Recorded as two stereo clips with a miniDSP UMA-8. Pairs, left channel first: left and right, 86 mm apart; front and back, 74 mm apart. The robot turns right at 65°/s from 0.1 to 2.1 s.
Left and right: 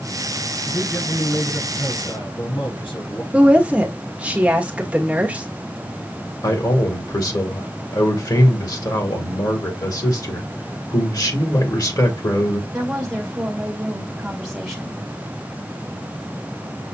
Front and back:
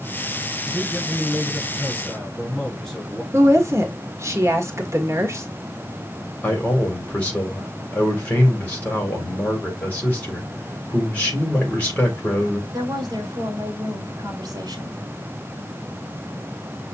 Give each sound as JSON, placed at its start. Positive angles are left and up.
{"t": 0.7, "sound": "a man speaking", "azimuth_deg": -10, "distance_m": 4.5}
{"t": 3.3, "sound": "a woman speaking", "azimuth_deg": -160, "distance_m": 1.2}
{"t": 6.4, "sound": "a man speaking", "azimuth_deg": 65, "distance_m": 2.0}
{"t": 12.7, "sound": "a woman speaking", "azimuth_deg": -175, "distance_m": 1.6}